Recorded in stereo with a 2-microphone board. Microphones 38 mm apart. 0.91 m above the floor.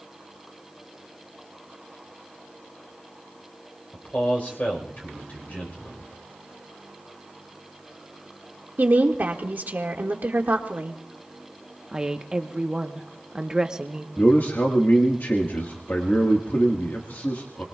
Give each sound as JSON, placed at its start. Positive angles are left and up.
{"t": 3.9, "sound": "a man speaking", "side_deg": 45, "distance_m": 4.0}
{"t": 8.8, "sound": "a woman speaking", "side_deg": -55, "distance_m": 1.6}
{"t": 11.9, "sound": "a woman speaking", "side_deg": -20, "distance_m": 0.8}
{"t": 14.2, "sound": "a man speaking", "side_deg": 60, "distance_m": 1.5}